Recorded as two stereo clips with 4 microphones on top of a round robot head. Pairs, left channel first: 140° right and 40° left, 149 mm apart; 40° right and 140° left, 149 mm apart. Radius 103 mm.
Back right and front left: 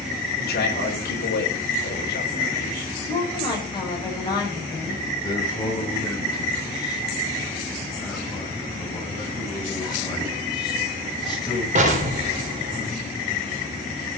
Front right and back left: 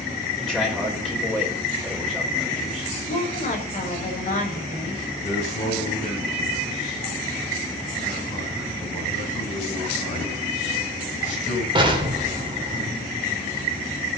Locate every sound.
0.4 s a man speaking: 125° right, 4.5 m
3.1 s a woman speaking: 80° right, 5.5 m
5.2 s a man speaking: 80° right, 8 m
11.8 s an explosion: 80° left, 3.5 m